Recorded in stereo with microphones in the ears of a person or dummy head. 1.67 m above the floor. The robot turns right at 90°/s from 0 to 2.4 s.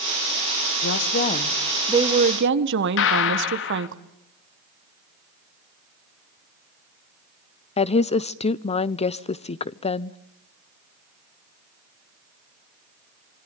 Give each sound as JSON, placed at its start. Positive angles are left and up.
{"t": 0.8, "sound": "a woman speaking", "azimuth_deg": 100, "distance_m": 1.5}
{"t": 3.0, "sound": "a gunshot", "side_deg": 65, "distance_m": 1.7}
{"t": 7.8, "sound": "a woman speaking", "side_deg": 35, "distance_m": 0.7}